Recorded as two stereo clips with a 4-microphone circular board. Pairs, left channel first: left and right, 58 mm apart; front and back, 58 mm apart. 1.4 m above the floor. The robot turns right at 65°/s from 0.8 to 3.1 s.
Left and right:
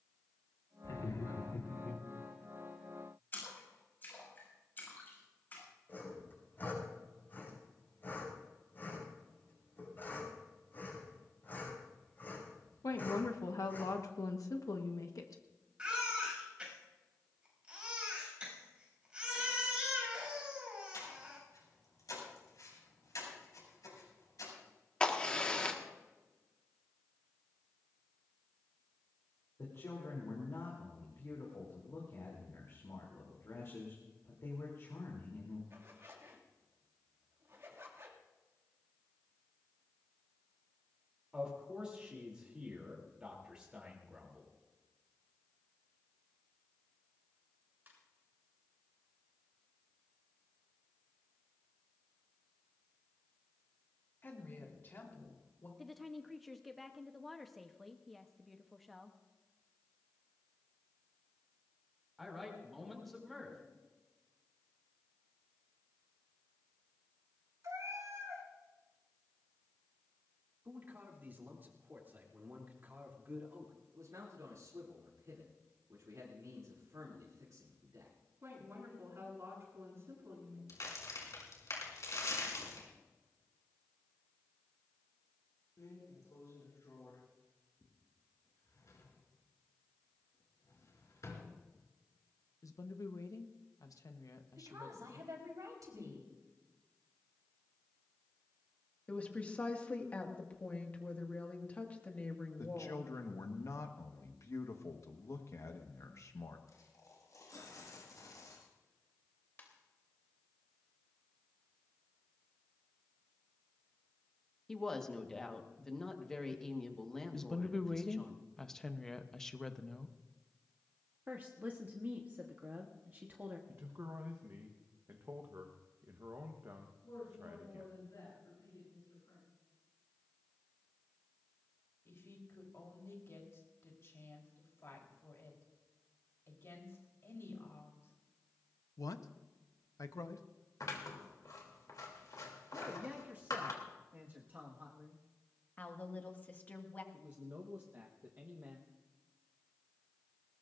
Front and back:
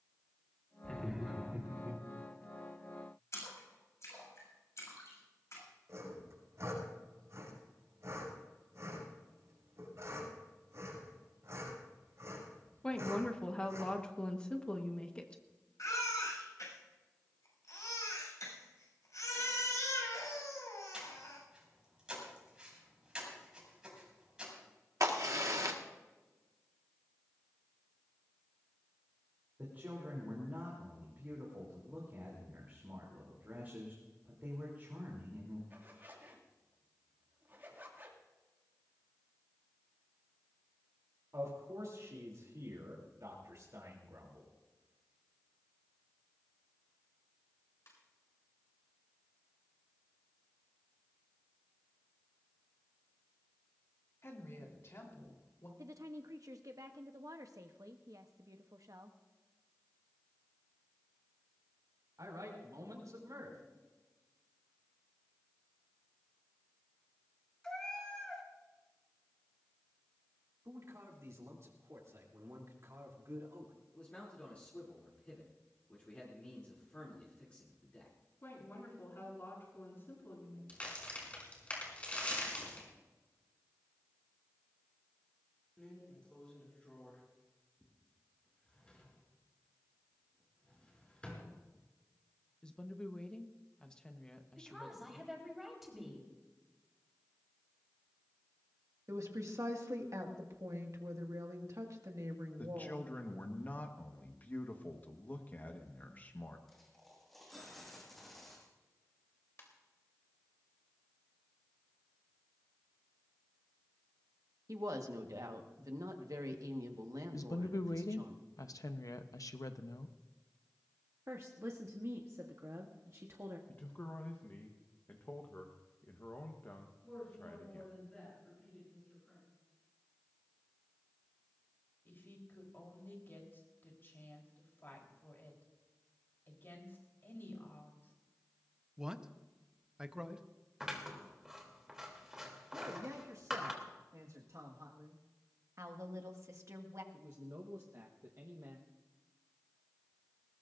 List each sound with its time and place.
0.8 s laughter: 75° left, 1.5 m; by 2.0 s 155° left, 1.5 m
3.3 s a splash: 35° left, 7 m
5.9 s sawing: 145° left, 6 m
12.8 s a woman speaking: 70° left, 1.3 m
15.8 s a baby crying: 20° right, 7 m
20.9 s breathing: 105° left, 7 m
25.0 s a crack: 160° left, 1.6 m
29.6 s a man speaking: 125° left, 3.5 m
35.7 s a zipper: 130° right, 2.5 m
41.3 s a man speaking: 165° right, 3 m
47.9 s a ringtone: 35° right, 7.5 m
54.2 s a woman speaking: 40° left, 3.5 m
55.8 s a woman speaking: straight behind, 0.9 m
62.2 s a man speaking: straight behind, 5.5 m
67.6 s a cat meowing: 75° right, 4.5 m
70.7 s a man speaking: 145° right, 3 m
73.9 s a man speaking: 70° right, 3 m
78.4 s a woman speaking: 45° right, 9.5 m
80.7 s a crack: 65° left, 5 m
85.8 s a drawer: 70° left, 4.5 m
92.6 s a woman speaking: 75° left, 1.1 m
94.6 s a woman speaking: 95° right, 4.5 m
99.1 s a woman speaking: 155° left, 1.9 m
102.6 s a man speaking: 60° left, 1.4 m
106.7 s a dropped coin: 85° left, 4 m
109.6 s a ringtone: 40° left, 3 m
114.7 s a woman speaking: 170° left, 1.4 m
117.3 s a woman speaking: 10° left, 0.8 m
121.3 s a woman speaking: 145° right, 1.2 m
123.7 s a man speaking: 50° right, 1.1 m
127.0 s a woman speaking: 75° left, 9 m
132.1 s a woman speaking: 50° left, 4 m
139.0 s a man speaking: 100° left, 0.9 m
140.8 s scissors: 100° left, 3 m
142.7 s a man speaking: 150° right, 1.7 m
145.8 s a woman speaking: 150° left, 1.7 m
147.1 s a man speaking: 145° right, 1.2 m